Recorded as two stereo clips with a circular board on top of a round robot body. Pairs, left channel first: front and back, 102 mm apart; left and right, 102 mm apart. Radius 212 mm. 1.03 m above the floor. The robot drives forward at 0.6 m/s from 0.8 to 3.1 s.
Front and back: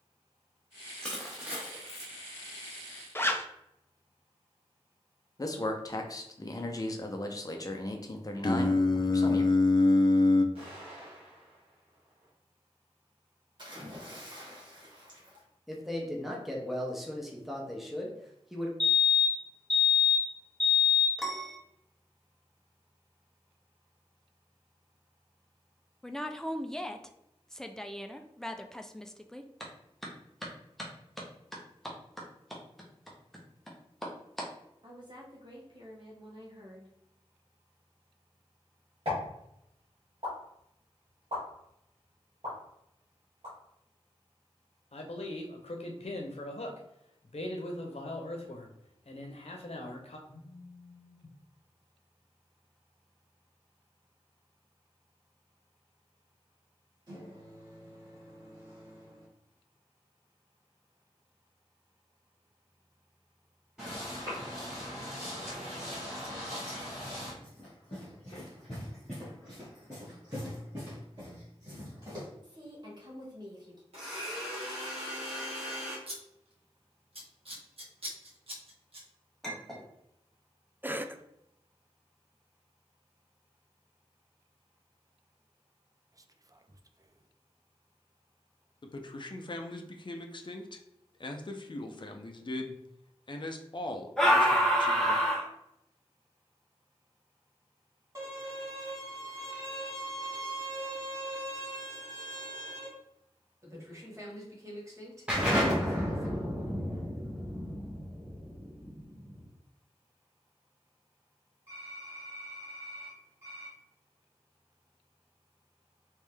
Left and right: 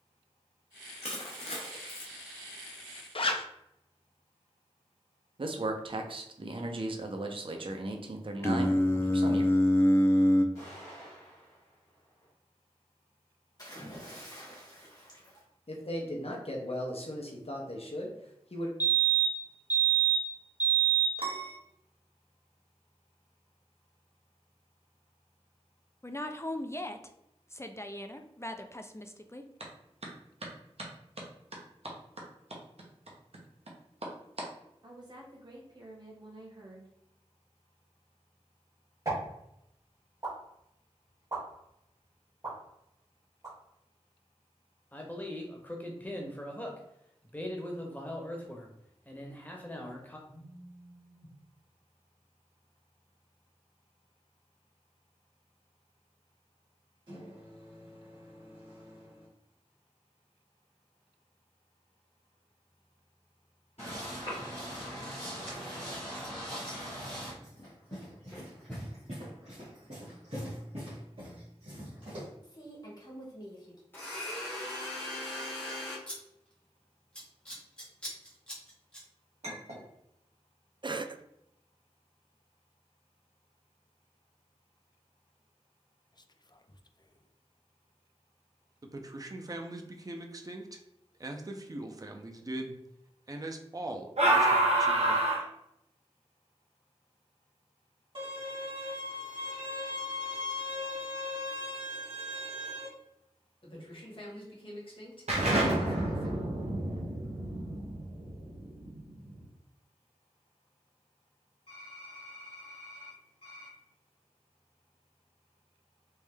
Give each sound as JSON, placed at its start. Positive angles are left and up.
{"t": 1.0, "sound": "crushing", "azimuth_deg": 80, "distance_m": 0.7}
{"t": 3.1, "sound": "a zipper", "azimuth_deg": 65, "distance_m": 0.6}
{"t": 5.4, "sound": "a man speaking", "azimuth_deg": -55, "distance_m": 0.6}
{"t": 8.4, "sound": "singing", "azimuth_deg": 30, "distance_m": 0.6}
{"t": 10.6, "sound": "an explosion", "azimuth_deg": 150, "distance_m": 1.1}
{"t": 13.6, "sound": "a splash", "azimuth_deg": 140, "distance_m": 1.6}
{"t": 15.7, "sound": "a man speaking", "azimuth_deg": 90, "distance_m": 0.9}
{"t": 18.8, "sound": "a fire alarm", "azimuth_deg": -155, "distance_m": 1.4}
{"t": 21.2, "sound": "a piano", "azimuth_deg": -90, "distance_m": 0.9}
{"t": 26.0, "sound": "a woman speaking", "azimuth_deg": 80, "distance_m": 0.6}
{"t": 29.6, "sound": "a clap", "azimuth_deg": -90, "distance_m": 1.0}
{"t": 34.8, "sound": "a woman speaking", "azimuth_deg": -135, "distance_m": 1.3}
{"t": 39.0, "sound": "a pop", "azimuth_deg": -150, "distance_m": 2.0}
{"t": 44.9, "sound": "a man speaking", "azimuth_deg": 15, "distance_m": 0.8}
{"t": 50.3, "sound": "a phone buzzing", "azimuth_deg": 5, "distance_m": 0.9}
{"t": 57.1, "sound": "a microwave", "azimuth_deg": -130, "distance_m": 2.0}
{"t": 63.8, "sound": "footsteps", "azimuth_deg": 95, "distance_m": 1.0}
{"t": 67.4, "sound": "running footsteps", "azimuth_deg": 40, "distance_m": 1.4}
{"t": 72.4, "sound": "a woman speaking", "azimuth_deg": 140, "distance_m": 1.6}
{"t": 73.9, "sound": "a blender", "azimuth_deg": 160, "distance_m": 0.9}
{"t": 76.1, "sound": "scissors", "azimuth_deg": 170, "distance_m": 1.6}
{"t": 79.4, "sound": "a clink", "azimuth_deg": -85, "distance_m": 1.7}
{"t": 80.8, "sound": "a cough", "azimuth_deg": -115, "distance_m": 0.5}
{"t": 86.1, "sound": "whispering", "azimuth_deg": 130, "distance_m": 0.5}
{"t": 88.8, "sound": "a man speaking", "azimuth_deg": -35, "distance_m": 0.5}
{"t": 94.2, "sound": "a scream", "azimuth_deg": -85, "distance_m": 1.3}
{"t": 98.2, "sound": "a violin", "azimuth_deg": -120, "distance_m": 2.0}
{"t": 103.6, "sound": "a man speaking", "azimuth_deg": 120, "distance_m": 1.4}
{"t": 105.3, "sound": "an explosion", "azimuth_deg": -100, "distance_m": 0.6}
{"t": 111.7, "sound": "typing on a keyboard", "azimuth_deg": 115, "distance_m": 1.1}